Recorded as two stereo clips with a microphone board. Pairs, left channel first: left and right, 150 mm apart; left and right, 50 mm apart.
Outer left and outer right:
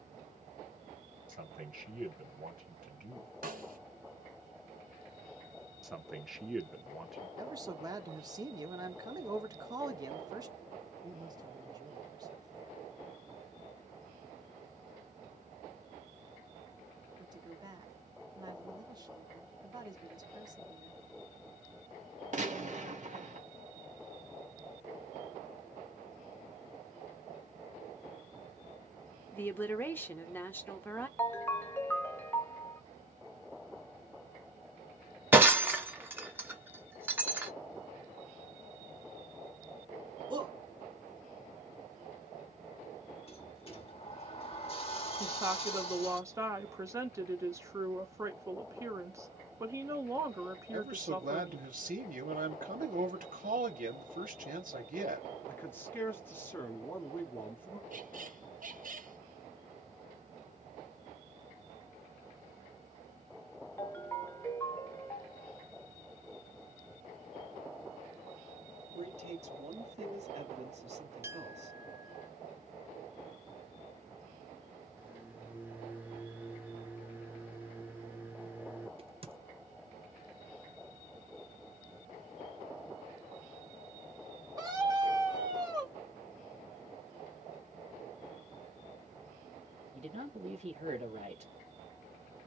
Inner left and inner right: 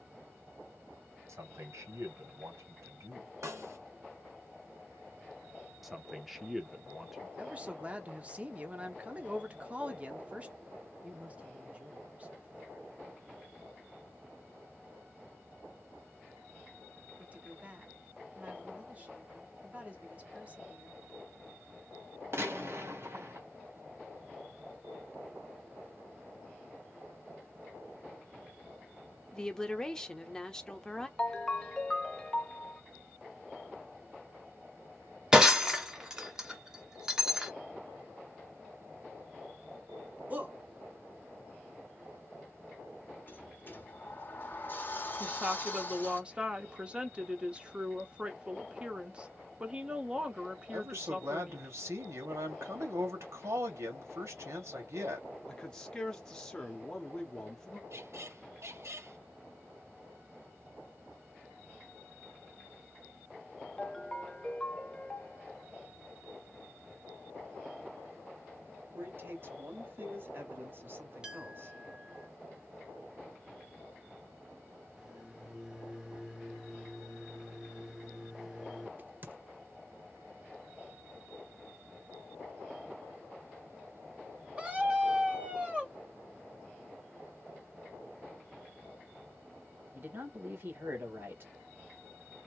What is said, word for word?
Something she had been wanting to do. Something she had been wanting. Ever so glad to have seen you, and I'm coming over to call again. First, you must have enjoyed yourself. Good to be back. Not Walsh, about as big as Percy here. The obliteration of national variety. The socket of the lost eye presented, it is true, a frightful appearance, but he no longer appeared Ever to so suffer. Glad to have seen you, and I'm coming over to call again the first chance I get. I could scarce discern one wigwam from. Where he takes one thing as evidence of something else. He did not believe he heard aright.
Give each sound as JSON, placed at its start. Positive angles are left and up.
{"t": 1.3, "sound": "a man speaking", "side_deg": -75, "distance_m": 2.5}
{"t": 3.4, "sound": "a snare drum", "side_deg": -75, "distance_m": 2.0}
{"t": 5.8, "sound": "a man speaking", "side_deg": -5, "distance_m": 0.8}
{"t": 7.4, "sound": "a man speaking", "side_deg": -25, "distance_m": 0.8}
{"t": 11.0, "sound": "a man speaking", "side_deg": -25, "distance_m": 1.3}
{"t": 17.2, "sound": "a woman speaking", "side_deg": -30, "distance_m": 1.7}
{"t": 22.3, "sound": "a gunshot", "side_deg": -60, "distance_m": 1.6}
{"t": 29.3, "sound": "a woman speaking", "side_deg": 15, "distance_m": 0.9}
{"t": 31.2, "sound": "a ringtone", "side_deg": 15, "distance_m": 0.6}
{"t": 35.3, "sound": "breaking glass", "side_deg": -15, "distance_m": 1.2}
{"t": 40.3, "sound": "a shout", "side_deg": -35, "distance_m": 1.1}
{"t": 43.3, "sound": "a sliding door", "side_deg": 40, "distance_m": 1.1}
{"t": 45.2, "sound": "a woman speaking", "side_deg": -20, "distance_m": 1.0}
{"t": 50.7, "sound": "a man speaking", "side_deg": -70, "distance_m": 2.0}
{"t": 55.5, "sound": "a man speaking", "side_deg": 15, "distance_m": 0.8}
{"t": 57.9, "sound": "a squeak", "side_deg": -65, "distance_m": 0.7}
{"t": 63.8, "sound": "a ringtone", "side_deg": 15, "distance_m": 1.1}
{"t": 68.9, "sound": "a man speaking", "side_deg": -50, "distance_m": 1.7}
{"t": 71.2, "sound": "a clink", "side_deg": -20, "distance_m": 1.2}
{"t": 75.0, "sound": "a microwave", "side_deg": -10, "distance_m": 1.3}
{"t": 79.0, "sound": "a crack", "side_deg": -40, "distance_m": 0.8}
{"t": 84.6, "sound": "a scream", "side_deg": -25, "distance_m": 1.4}
{"t": 89.9, "sound": "a man speaking", "side_deg": -50, "distance_m": 1.9}